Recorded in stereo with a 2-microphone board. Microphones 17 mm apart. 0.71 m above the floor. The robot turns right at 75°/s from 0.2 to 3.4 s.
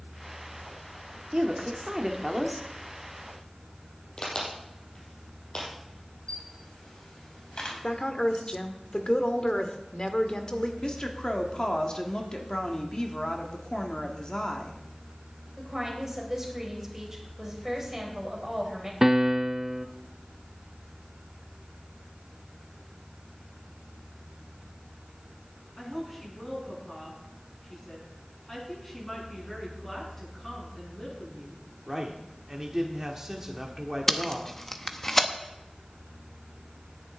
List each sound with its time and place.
1.3 s a woman speaking: 90° right, 1.7 m; by 2.7 s 10° left, 1.7 m
4.2 s a crack: 55° left (ahead or behind), 5 m
6.3 s a camera shutter: 60° left (ahead or behind), 3.5 m
7.8 s a woman speaking: 60° left (ahead or behind), 1.6 m
10.8 s a woman speaking: 55° left (ahead or behind), 1.9 m
15.6 s a woman speaking: 25° right (ahead or behind), 4 m
19.0 s a piano: 35° right (ahead or behind), 0.7 m
25.8 s a woman speaking: 20° left (ahead or behind), 8 m
31.9 s a man speaking: 30° right (ahead or behind), 1.4 m
34.1 s tape being pulled: 20° left (ahead or behind), 1.0 m